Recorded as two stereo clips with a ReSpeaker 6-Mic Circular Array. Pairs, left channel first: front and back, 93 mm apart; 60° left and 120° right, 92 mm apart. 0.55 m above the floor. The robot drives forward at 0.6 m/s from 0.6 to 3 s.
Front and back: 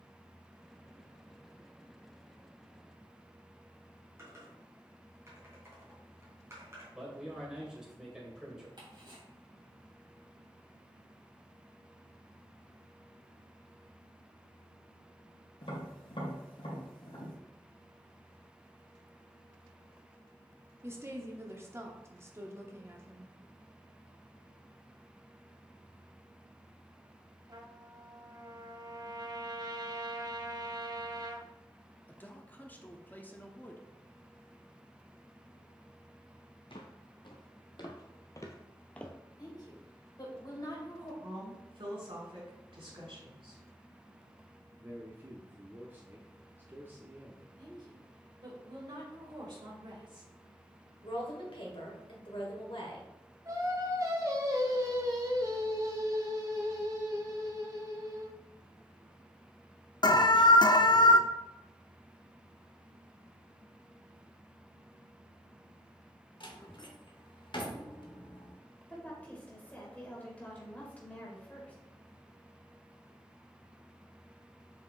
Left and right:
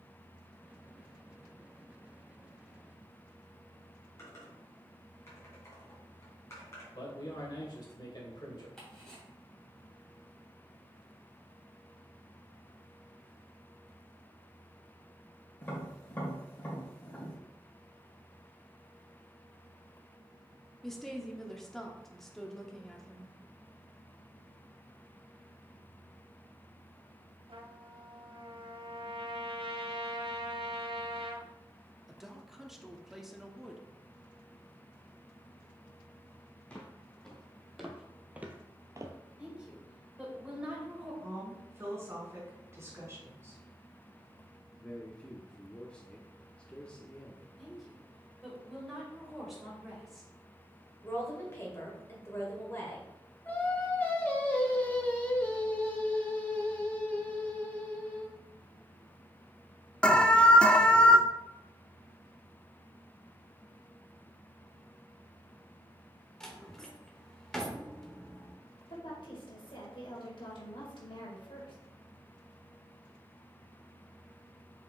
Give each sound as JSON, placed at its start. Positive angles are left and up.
{"t": 4.2, "sound": "typing on a keyboard", "azimuth_deg": 120, "distance_m": 2.5}
{"t": 7.0, "sound": "a man speaking", "azimuth_deg": 95, "distance_m": 2.5}
{"t": 8.8, "sound": "ticking", "azimuth_deg": 145, "distance_m": 3.0}
{"t": 15.6, "sound": "tapping", "azimuth_deg": -5, "distance_m": 2.5}
{"t": 20.8, "sound": "a woman speaking", "azimuth_deg": 145, "distance_m": 1.0}
{"t": 27.5, "sound": "a trumpet", "azimuth_deg": -135, "distance_m": 0.9}
{"t": 32.1, "sound": "a man speaking", "azimuth_deg": -35, "distance_m": 0.8}
{"t": 36.7, "sound": "footsteps", "azimuth_deg": -15, "distance_m": 1.6}
{"t": 39.4, "sound": "a woman speaking", "azimuth_deg": -40, "distance_m": 2.5}
{"t": 41.2, "sound": "a woman speaking", "azimuth_deg": 180, "distance_m": 3.0}
{"t": 44.8, "sound": "a man speaking", "azimuth_deg": 130, "distance_m": 0.7}
{"t": 47.6, "sound": "a woman speaking", "azimuth_deg": 155, "distance_m": 3.0}
{"t": 51.0, "sound": "a woman speaking", "azimuth_deg": 0, "distance_m": 2.0}
{"t": 53.5, "sound": "singing", "azimuth_deg": 130, "distance_m": 1.3}
{"t": 60.0, "sound": "an alarm", "azimuth_deg": -15, "distance_m": 0.6}
{"t": 66.4, "sound": "a door slam", "azimuth_deg": -25, "distance_m": 1.0}
{"t": 68.9, "sound": "a woman speaking", "azimuth_deg": 75, "distance_m": 2.0}